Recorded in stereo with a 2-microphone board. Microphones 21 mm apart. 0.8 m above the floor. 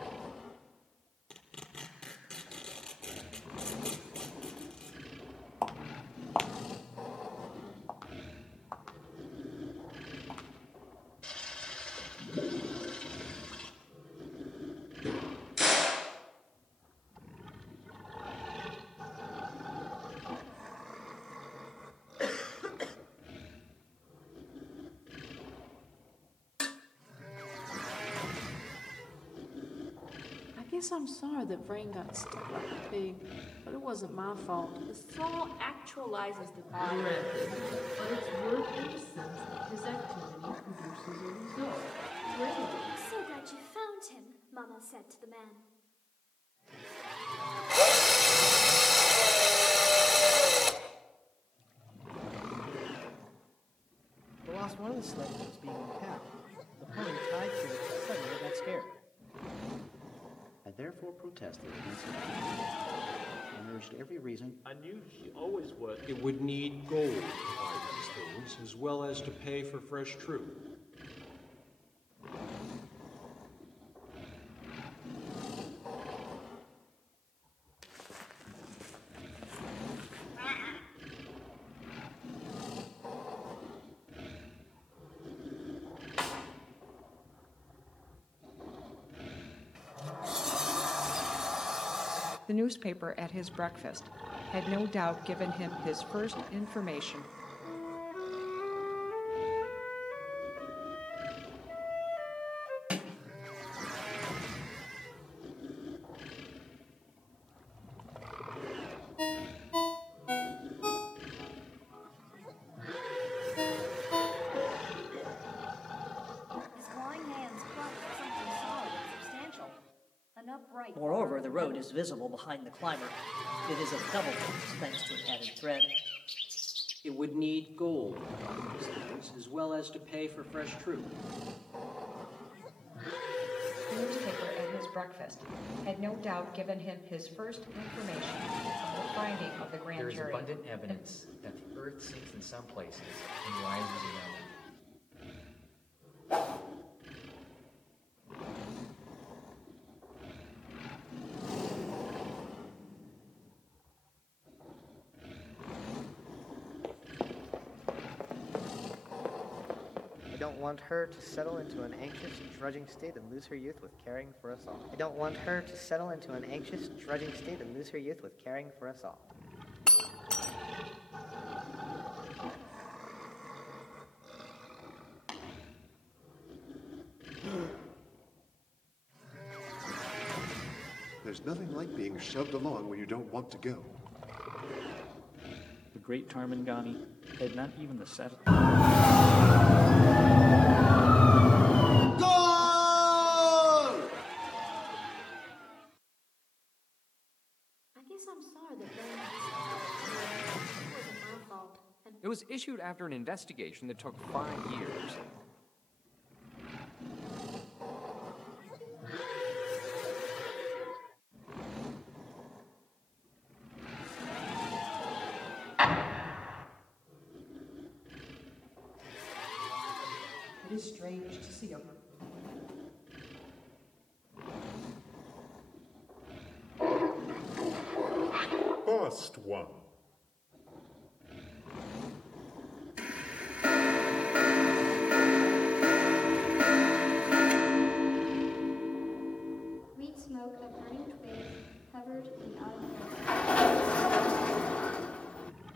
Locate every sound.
1.3 s tearing paper: 40° left (ahead or behind), 4 m
5.6 s footsteps: 10° left (ahead or behind), 0.8 m; by 10.5 s 75° left (ahead or behind), 3 m
11.2 s a toilet flushing: 65° left (ahead or behind), 4 m
15.0 s a crack: 5° right (ahead or behind), 7.5 m
22.2 s a cough: 35° left (ahead or behind), 1.0 m
26.6 s dishes clattering: 40° left (ahead or behind), 0.9 m
30.6 s a woman speaking: 35° left (ahead or behind), 1.8 m
34.9 s a woman speaking: 40° left (ahead or behind), 2.5 m
36.8 s a woman speaking: 50° left (ahead or behind), 6.5 m
42.9 s a woman speaking: 20° right (ahead or behind), 2.5 m
47.7 s a drill: centre (ahead or behind), 2.0 m
54.5 s a man speaking: 30° right (ahead or behind), 1.1 m
60.6 s a man speaking: 60° left (ahead or behind), 1.8 m
64.7 s a man speaking: 70° left (ahead or behind), 2.0 m
66.1 s a man speaking: 55° left (ahead or behind), 2 m
77.8 s footsteps: 5° left (ahead or behind), 2.5 m; by 80.3 s 30° right (ahead or behind), 3.5 m
80.4 s a cat meowing: 80° left, 2.5 m
86.2 s a snare drum: 15° left (ahead or behind), 5 m
89.8 s a sliding door: 30° right (ahead or behind), 1.0 m
92.5 s a woman speaking: 20° right (ahead or behind), 0.7 m
97.6 s a flute: 70° left (ahead or behind), 2.0 m
102.9 s a snare drum: 70° right (ahead or behind), 2 m
109.2 s a ringtone: 85° left, 1.0 m
114.5 s a cough: 45° right (ahead or behind), 9 m
116.8 s a woman speaking: 65° right (ahead or behind), 2.5 m
121.0 s a man speaking: 15° left (ahead or behind), 1.3 m
124.9 s a bird: 60° left (ahead or behind), 3 m
127.0 s a man speaking: 60° right (ahead or behind), 2 m
133.9 s a woman speaking: 50° right (ahead or behind), 3.5 m
139.9 s a man speaking: 70° left (ahead or behind), 3.5 m
146.3 s a whoosh: 85° left, 4.5 m
151.4 s breathing: 5° left (ahead or behind), 6 m
156.8 s running footsteps: 35° right (ahead or behind), 1.0 m; by 160.1 s 45° right (ahead or behind), 4 m
160.3 s a man speaking: 10° right (ahead or behind), 0.7 m
164.9 s a man speaking: 20° left (ahead or behind), 0.9 m
169.9 s breaking glass: 40° left (ahead or behind), 0.8 m
175.3 s tapping: 15° right (ahead or behind), 6 m
177.4 s a gasp: 45° right (ahead or behind), 4 m
181.2 s a man speaking: 20° left (ahead or behind), 1.5 m
185.9 s a man speaking: 40° right (ahead or behind), 1.0 m
188.5 s a siren: 65° left (ahead or behind), 5 m; by 192.1 s 80° left, 3.5 m
192.2 s a shout: 10° right (ahead or behind), 2 m
197.9 s a woman speaking: 70° right (ahead or behind), 3 m
202.2 s a man speaking: 5° right (ahead or behind), 0.6 m
208.8 s a cowbell: 80° left, 4 m
215.8 s an explosion: 45° right (ahead or behind), 3 m
220.6 s a woman speaking: 15° right (ahead or behind), 3.5 m
222.1 s crumpling: 60° left (ahead or behind), 7 m
226.8 s laughter: 55° right (ahead or behind), 2 m
228.9 s a man speaking: 30° right (ahead or behind), 1.7 m
233.0 s a chime: 70° right (ahead or behind), 3 m
239.9 s a woman speaking: 60° left (ahead or behind), 7 m
242.8 s a sliding door: 80° left, 0.8 m